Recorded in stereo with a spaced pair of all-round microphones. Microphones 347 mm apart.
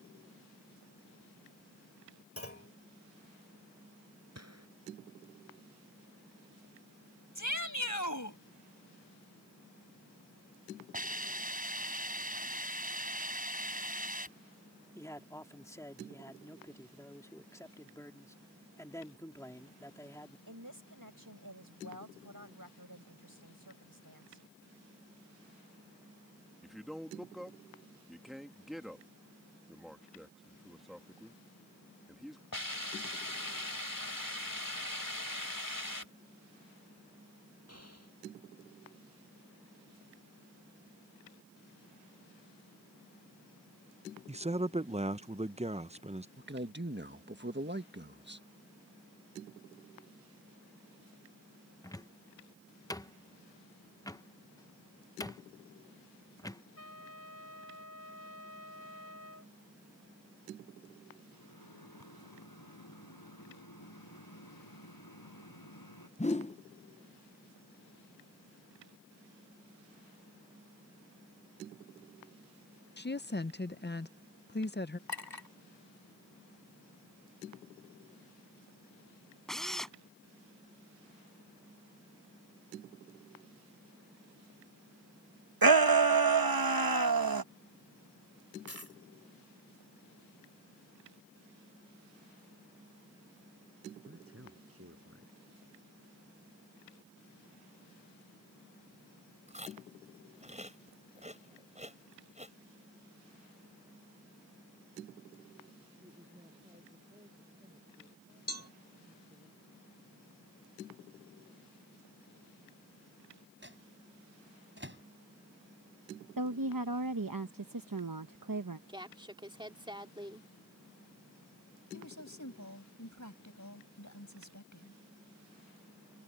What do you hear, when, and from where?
2.4 s a clunk: 40° left (ahead or behind)
4.3 s a gunshot: 50° right (ahead or behind)
7.3 s a shout: 60° left (ahead or behind)
10.9 s a hiss: 25° right (ahead or behind)
14.9 s a man speaking: 10° left (ahead or behind)
20.5 s a woman speaking: 70° right (ahead or behind)
26.6 s a man speaking: centre (ahead or behind)
32.5 s a hiss: 70° left (ahead or behind)
37.7 s an explosion: 45° left (ahead or behind)
44.3 s a man speaking: 20° right (ahead or behind)
46.4 s a man speaking: 30° right (ahead or behind)
51.8 s a cupboard door: 10° left (ahead or behind)
56.8 s a trumpet: 70° left (ahead or behind)
61.3 s a microwave: 90° left
66.2 s a whoosh: 20° left (ahead or behind)
73.0 s a woman speaking: 30° left (ahead or behind)
75.1 s a clink: 80° left
79.5 s a drill: centre (ahead or behind)
85.6 s a shout: 85° right
88.7 s a dropped coin: 45° left (ahead or behind)
93.9 s a man speaking: 40° right (ahead or behind)
99.5 s chewing: 20° right (ahead or behind)
106.0 s a woman speaking: 20° right (ahead or behind)
108.5 s a cowbell: 45° left (ahead or behind)
113.6 s a microwave: 30° right (ahead or behind)
116.4 s a woman speaking: 70° right (ahead or behind)
118.9 s a woman speaking: 15° right (ahead or behind)
121.9 s a woman speaking: 55° left (ahead or behind)